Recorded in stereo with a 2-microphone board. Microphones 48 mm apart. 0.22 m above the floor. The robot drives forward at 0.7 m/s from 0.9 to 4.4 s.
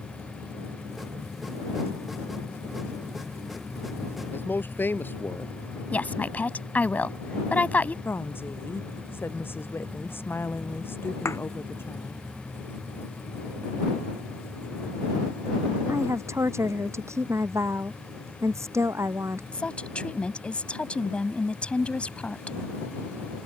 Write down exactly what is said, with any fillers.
His most famous work. Yes, my pet, I will. But I thought you... Bronzy, said Missus Whitney, smilingly stooping over the child. I have tortured her to keep my vow, and still I want... Such treatment is touching them in the tenderest part.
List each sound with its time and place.
4.3 s a man speaking: 45° left (ahead or behind)
5.9 s a woman speaking: 35° left (ahead or behind)
8.1 s a woman speaking: 50° left (ahead or behind)
11.2 s a thud: 75° left (ahead or behind)
15.9 s a woman speaking: 80° right
19.5 s a woman speaking: 25° left (ahead or behind)